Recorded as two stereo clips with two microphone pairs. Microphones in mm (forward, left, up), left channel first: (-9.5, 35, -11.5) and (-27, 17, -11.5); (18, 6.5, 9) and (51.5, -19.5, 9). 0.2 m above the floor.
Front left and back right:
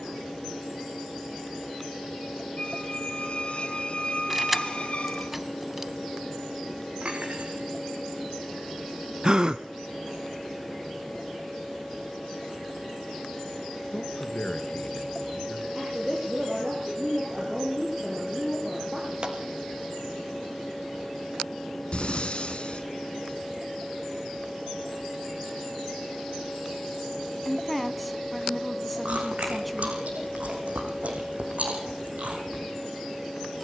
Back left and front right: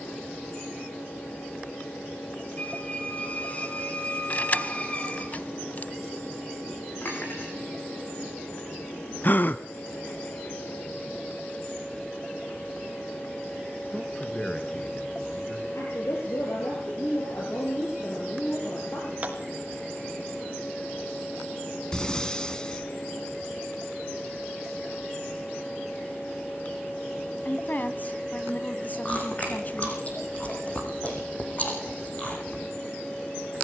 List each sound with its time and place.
2.6 s a squeak: 80° left, 2 m
4.3 s keys jangling: 145° left, 0.8 m
7.0 s cutlery clinking: straight behind, 6 m
9.2 s a gasp: 175° left, 1.0 m
13.9 s a man speaking: 75° left, 3.5 m
15.8 s a woman speaking: 150° left, 6.5 m
19.2 s a clap: 90° right, 3 m
21.9 s breathing: 70° left, 1.4 m
27.4 s a woman speaking: 125° left, 1.7 m
29.1 s chewing: 160° right, 5.5 m